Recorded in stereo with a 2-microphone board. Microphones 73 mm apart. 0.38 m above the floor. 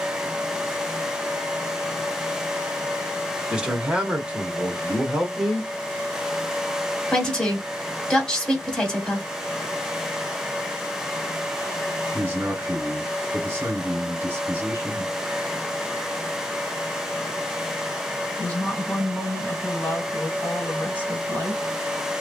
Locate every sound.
3.5 s a man speaking: 15° right (ahead or behind), 1.0 m; by 5.7 s 5° right (ahead or behind), 1.2 m
7.1 s a woman speaking: 10° left (ahead or behind), 1.7 m
12.1 s a man speaking: 30° right (ahead or behind), 1.4 m
18.4 s a woman speaking: 25° left (ahead or behind), 1.9 m